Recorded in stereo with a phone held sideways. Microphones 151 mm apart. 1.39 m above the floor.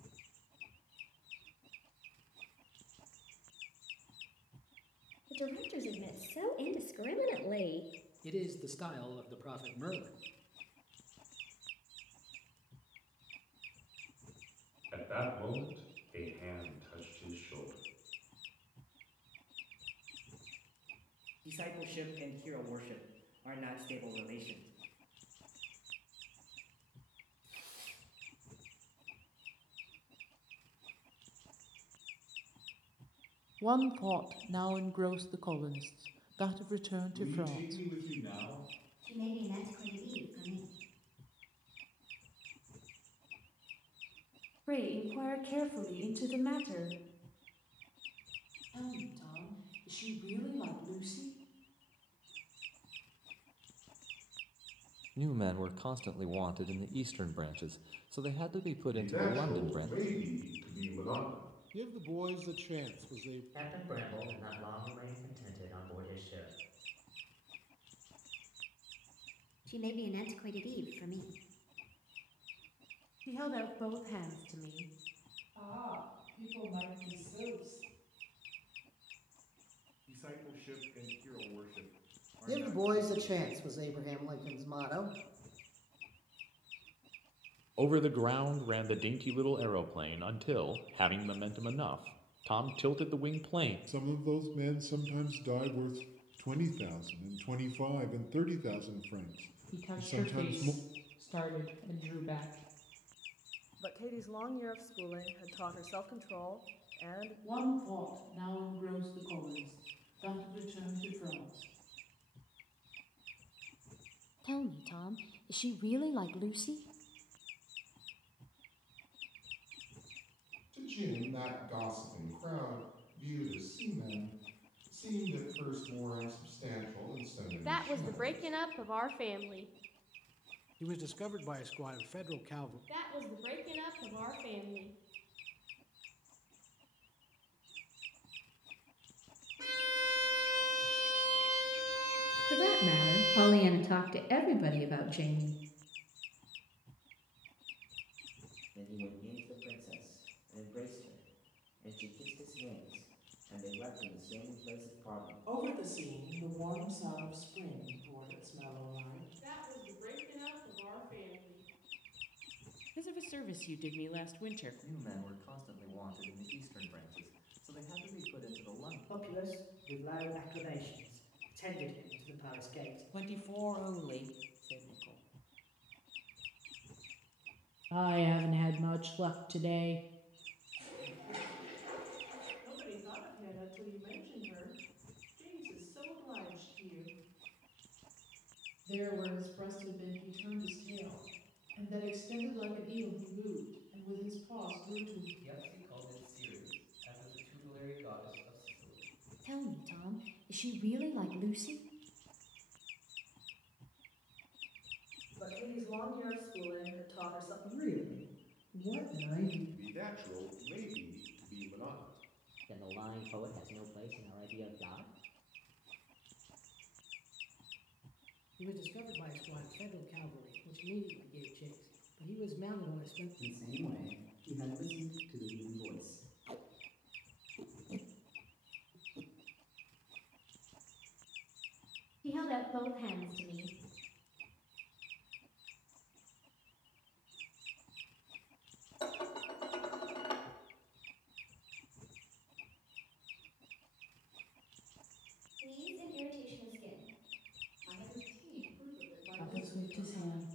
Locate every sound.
5.3 s a woman speaking: 40° left (ahead or behind), 2.0 m; by 7.9 s 75° left (ahead or behind), 0.8 m
8.2 s a man speaking: 5° left (ahead or behind), 1.4 m
14.9 s a man speaking: 10° right (ahead or behind), 5.5 m
21.4 s a man speaking: 65° right (ahead or behind), 2 m
27.4 s tearing paper: 80° right, 5 m
33.6 s a woman speaking: 30° right (ahead or behind), 0.6 m
37.1 s a man speaking: 30° left (ahead or behind), 6 m
39.0 s a woman speaking: 20° right (ahead or behind), 6 m
44.7 s a woman speaking: 10° left (ahead or behind), 2 m
48.7 s a woman speaking: 30° left (ahead or behind), 3.5 m
55.2 s a man speaking: 35° right (ahead or behind), 0.5 m
58.9 s a man speaking: 30° left (ahead or behind), 6 m
61.7 s a man speaking: 45° right (ahead or behind), 0.5 m
63.5 s a man speaking: 25° right (ahead or behind), 4.5 m
69.7 s a woman speaking: 75° left (ahead or behind), 1.2 m
73.3 s a woman speaking: 15° left (ahead or behind), 1.2 m
75.5 s a woman speaking: 55° right (ahead or behind), 7 m
80.1 s a man speaking: 10° right (ahead or behind), 1.8 m
82.5 s a man speaking: 25° right (ahead or behind), 1.3 m
87.8 s a man speaking: 40° right (ahead or behind), 0.6 m
93.9 s a man speaking: 60° right (ahead or behind), 0.9 m
99.7 s a woman speaking: 40° left (ahead or behind), 1.3 m
103.8 s a woman speaking: 20° left (ahead or behind), 0.8 m
107.4 s a woman speaking: 10° left (ahead or behind), 3 m
114.4 s a woman speaking: 30° left (ahead or behind), 0.5 m
120.7 s a man speaking: 45° right (ahead or behind), 7 m
127.7 s a woman speaking: 5° right (ahead or behind), 0.8 m
130.8 s a man speaking: centre (ahead or behind), 0.6 m
132.9 s a woman speaking: 45° right (ahead or behind), 1.3 m
139.6 s a violin: 25° right (ahead or behind), 3 m
142.5 s a woman speaking: 75° left (ahead or behind), 1.4 m
148.8 s a man speaking: 10° left (ahead or behind), 3 m
155.5 s a woman speaking: 50° right (ahead or behind), 4.5 m
159.4 s a woman speaking: 75° right (ahead or behind), 4.5 m
163.0 s a woman speaking: 60° left (ahead or behind), 0.8 m
164.8 s a man speaking: 20° left (ahead or behind), 2 m
169.1 s a man speaking: 75° left (ahead or behind), 3 m
173.1 s a woman speaking: 45° left (ahead or behind), 1.3 m
177.9 s a woman speaking: 45° right (ahead or behind), 0.6 m
180.8 s dishes clattering: 45° right (ahead or behind), 5.5 m
182.6 s a woman speaking: 20° right (ahead or behind), 5 m
188.9 s a woman speaking: 55° right (ahead or behind), 7.5 m
195.4 s a man speaking: 75° right (ahead or behind), 7 m
199.4 s a woman speaking: 60° right (ahead or behind), 1.4 m
205.4 s a woman speaking: 30° left (ahead or behind), 5.5 m
207.6 s a woman speaking: 75° left (ahead or behind), 1.9 m
209.7 s a man speaking: 60° right (ahead or behind), 2.5 m
212.7 s a man speaking: 40° right (ahead or behind), 1.0 m
218.6 s a man speaking: 70° left (ahead or behind), 1.2 m
223.4 s a man speaking: 10° right (ahead or behind), 4.5 m
226.5 s tape being pulled: 40° right (ahead or behind), 0.8 m
232.2 s a woman speaking: 10° left (ahead or behind), 1.8 m
239.0 s dishes clattering: 35° left (ahead or behind), 1.4 m
245.6 s a woman speaking: 50° right (ahead or behind), 7.5 m
247.9 s a woman speaking: 45° right (ahead or behind), 5 m
249.4 s a woman speaking: 65° left (ahead or behind), 2 m